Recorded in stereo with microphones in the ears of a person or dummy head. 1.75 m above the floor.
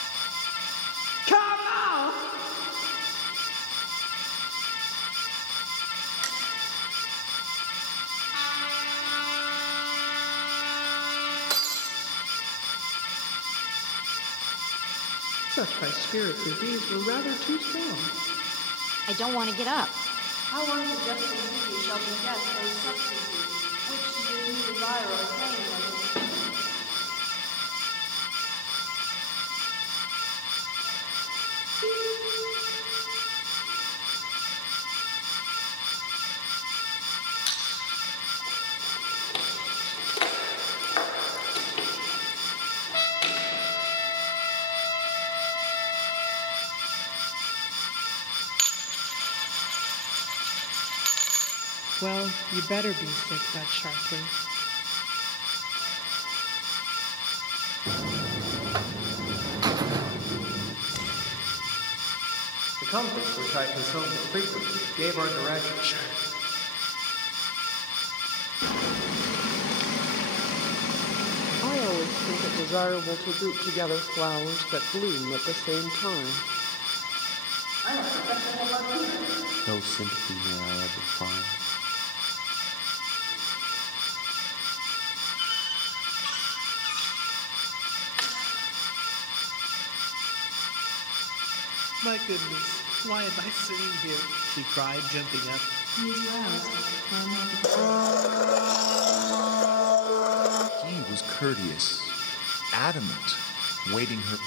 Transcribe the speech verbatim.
Come on! Such high spirits as these were rather too strong. I don't want to get up. How long the justice of you shall ingest those substances which to give me desire or pain as a human? Well, you better be, said Bud sharply. The compass, which I consulted frequently, gave our direction. I always think it desirable to group together flowers that bloom at the same time. No sympathy may I ever find. My goodness, why am I sitting here? She cried, jumping up. He is roused. He was courteous, adamant, waiting her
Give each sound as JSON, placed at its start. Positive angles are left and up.
{"t": 1.3, "sound": "a shout", "side_deg": 90, "distance_m": 1.3}
{"t": 6.2, "sound": "tapping", "side_deg": -70, "distance_m": 4.0}
{"t": 8.3, "sound": "a trumpet", "side_deg": 70, "distance_m": 5.0}
{"t": 11.5, "sound": "breaking glass", "side_deg": -20, "distance_m": 1.5}
{"t": 15.5, "sound": "a woman speaking", "side_deg": 55, "distance_m": 1.1}
{"t": 19.1, "sound": "a woman speaking", "side_deg": 0, "distance_m": 0.8}
{"t": 20.5, "sound": "a woman speaking", "side_deg": 5, "distance_m": 4.0}
{"t": 26.2, "sound": "a snare drum", "side_deg": 15, "distance_m": 3.5}
{"t": 31.8, "sound": "a cowbell", "side_deg": -30, "distance_m": 5.5}
{"t": 37.5, "sound": "a squeak", "side_deg": 25, "distance_m": 2.5}
{"t": 42.9, "sound": "a trumpet", "side_deg": 20, "distance_m": 1.5}
{"t": 48.6, "sound": "dishes clattering", "side_deg": 0, "distance_m": 0.8}
{"t": 52.0, "sound": "a woman speaking", "side_deg": 5, "distance_m": 0.6}
{"t": 57.9, "sound": "a buzzer", "side_deg": -25, "distance_m": 0.6}
{"t": 60.9, "sound": "tearing paper", "side_deg": 80, "distance_m": 7.0}
{"t": 62.8, "sound": "a man speaking", "side_deg": -15, "distance_m": 2.5}
{"t": 65.8, "sound": "whispering", "side_deg": 80, "distance_m": 0.7}
{"t": 68.6, "sound": "boiling", "side_deg": 60, "distance_m": 2.0}
{"t": 71.6, "sound": "a woman speaking", "side_deg": 20, "distance_m": 0.7}
{"t": 77.8, "sound": "a man speaking", "side_deg": -25, "distance_m": 6.5}
{"t": 79.7, "sound": "a man speaking", "side_deg": 25, "distance_m": 0.5}
{"t": 85.4, "sound": "a squeak", "side_deg": 25, "distance_m": 1.7}
{"t": 88.2, "sound": "tapping", "side_deg": 5, "distance_m": 3.0}
{"t": 92.0, "sound": "a man speaking", "side_deg": -55, "distance_m": 0.8}
{"t": 96.0, "sound": "a woman speaking", "side_deg": 75, "distance_m": 2.0}
{"t": 97.6, "sound": "a blender", "side_deg": 65, "distance_m": 0.8}
{"t": 100.8, "sound": "a man speaking", "side_deg": 55, "distance_m": 0.5}